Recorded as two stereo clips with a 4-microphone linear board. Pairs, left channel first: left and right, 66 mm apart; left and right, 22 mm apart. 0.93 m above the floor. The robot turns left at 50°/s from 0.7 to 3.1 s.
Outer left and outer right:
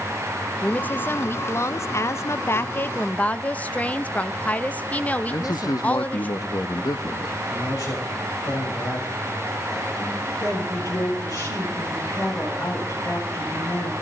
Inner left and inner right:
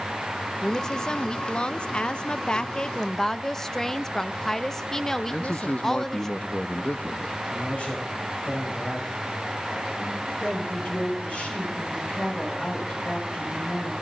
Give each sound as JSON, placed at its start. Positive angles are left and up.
{"t": 0.6, "sound": "a woman speaking", "azimuth_deg": 150, "distance_m": 0.6}
{"t": 5.3, "sound": "a man speaking", "side_deg": 75, "distance_m": 0.9}
{"t": 7.5, "sound": "a man speaking", "side_deg": 75, "distance_m": 5.5}
{"t": 10.4, "sound": "a woman speaking", "side_deg": 80, "distance_m": 7.5}